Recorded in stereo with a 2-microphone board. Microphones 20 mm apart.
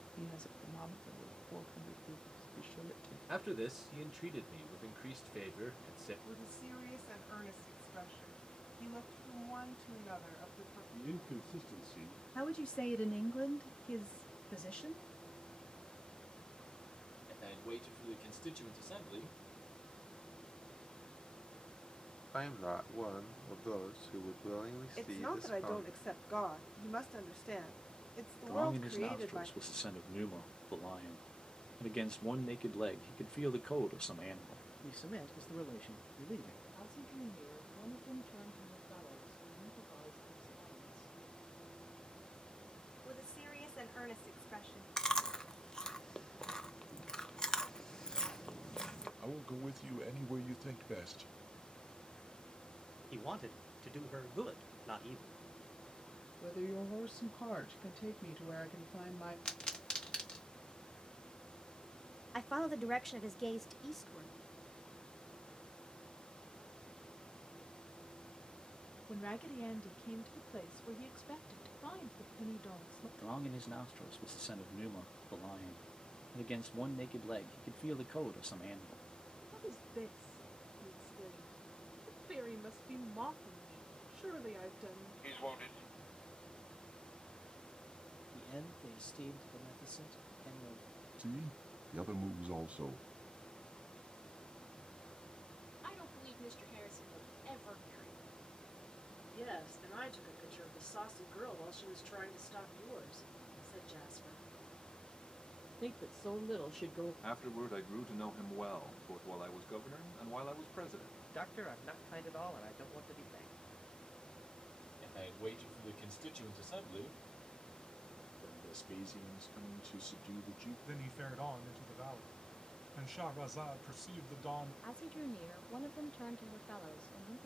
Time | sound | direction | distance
0.2 | a woman speaking | 55° left (ahead or behind) | 0.8 m
3.3 | a man speaking | 5° left (ahead or behind) | 0.9 m
6.2 | a woman speaking | 50° left (ahead or behind) | 2.5 m
10.9 | a man speaking | 35° left (ahead or behind) | 1.4 m
12.3 | a woman speaking | 65° left (ahead or behind) | 1.3 m
17.3 | a man speaking | 70° left (ahead or behind) | 2.5 m
22.3 | a man speaking | 40° left (ahead or behind) | 0.8 m
25.0 | a woman speaking | 35° left (ahead or behind) | 0.9 m
28.5 | a man speaking | 45° left (ahead or behind) | 1.0 m
34.8 | a man speaking | 65° left (ahead or behind) | 0.7 m
36.8 | a woman speaking | 85° left | 1.0 m
43.0 | a woman speaking | 50° left (ahead or behind) | 1.3 m
45.0 | chewing | 35° left (ahead or behind) | 0.5 m
49.2 | a man speaking | 10° right (ahead or behind) | 0.7 m
53.1 | a man speaking | 10° left (ahead or behind) | 0.8 m
56.4 | a woman speaking | 70° left (ahead or behind) | 1.4 m
59.5 | a pop | 55° left (ahead or behind) | 1.1 m
62.3 | a woman speaking | 15° left (ahead or behind) | 0.6 m
69.1 | a woman speaking | 70° left (ahead or behind) | 0.7 m
73.2 | a man speaking | 50° left (ahead or behind) | 0.8 m
79.5 | a woman speaking | 30° right (ahead or behind) | 0.6 m
85.2 | a man speaking | 70° left (ahead or behind) | 1.3 m
88.3 | a man speaking | 65° left (ahead or behind) | 1.0 m
91.2 | a man speaking | 70° right (ahead or behind) | 0.6 m
95.8 | a woman speaking | 55° left (ahead or behind) | 2.5 m
99.2 | a woman speaking | 65° left (ahead or behind) | 2.5 m
105.7 | a woman speaking | 10° left (ahead or behind) | 0.7 m
107.2 | a man speaking | 50° left (ahead or behind) | 1.0 m
111.3 | a man speaking | 65° left (ahead or behind) | 0.8 m
115.0 | a man speaking | 60° left (ahead or behind) | 3 m
118.4 | a man speaking | 50° left (ahead or behind) | 2 m
120.8 | a man speaking | 5° left (ahead or behind) | 0.9 m
124.8 | a woman speaking | 60° left (ahead or behind) | 0.8 m